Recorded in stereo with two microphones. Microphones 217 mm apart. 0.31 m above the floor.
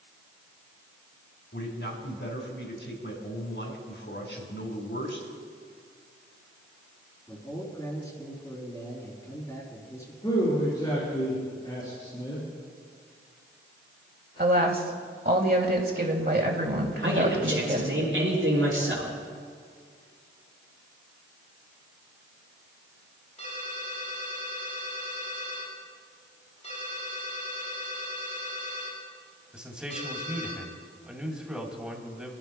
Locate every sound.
1.5 s a man speaking: 60° left (ahead or behind), 3.5 m
7.3 s a man speaking: 15° left (ahead or behind), 3.5 m
10.2 s a man speaking: 20° left (ahead or behind), 4.5 m
14.4 s a woman speaking: 45° right (ahead or behind), 2.0 m
17.0 s a man speaking: 65° right (ahead or behind), 4 m
23.4 s a ringtone: 30° left (ahead or behind), 6 m
29.5 s a man speaking: 5° right (ahead or behind), 2.5 m